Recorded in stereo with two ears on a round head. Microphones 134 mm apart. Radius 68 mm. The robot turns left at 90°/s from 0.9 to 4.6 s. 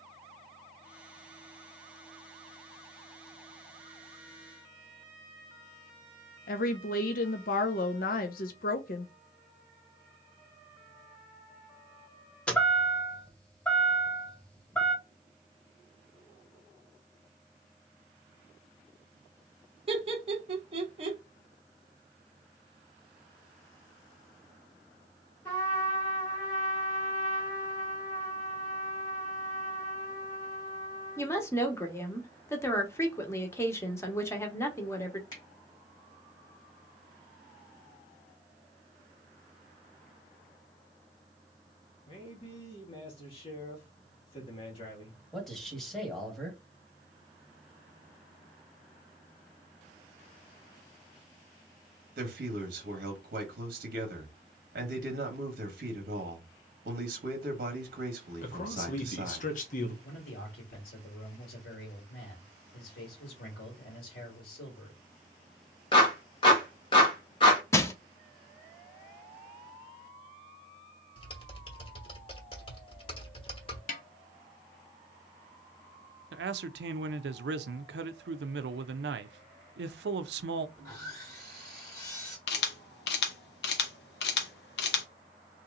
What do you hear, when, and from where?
6.5 s a woman speaking: 65° left (ahead or behind), 0.6 m
12.5 s a chime: 10° left (ahead or behind), 0.7 m
19.9 s laughter: 35° right (ahead or behind), 1.1 m
25.4 s a trumpet: 15° left (ahead or behind), 1.4 m
31.2 s a woman speaking: 20° left (ahead or behind), 0.9 m
35.3 s a finger snap: 25° left (ahead or behind), 2 m
42.1 s a man speaking: 35° left (ahead or behind), 1.7 m
45.3 s a man speaking: centre (ahead or behind), 1.6 m
52.2 s a man speaking: 60° right (ahead or behind), 1.2 m
58.4 s a man speaking: 55° left (ahead or behind), 1.0 m
60.0 s a man speaking: 80° left, 1.7 m
65.9 s a clap: 30° left (ahead or behind), 1.3 m
67.7 s crushing: 20° left (ahead or behind), 0.6 m
71.2 s typing on a keyboard: 35° left (ahead or behind), 1.0 m
73.9 s a snare drum: 60° left (ahead or behind), 0.7 m
76.3 s a man speaking: 85° right, 0.5 m
80.8 s sawing: 20° left (ahead or behind), 1.8 m
82.5 s a camera shutter: 75° left (ahead or behind), 0.8 m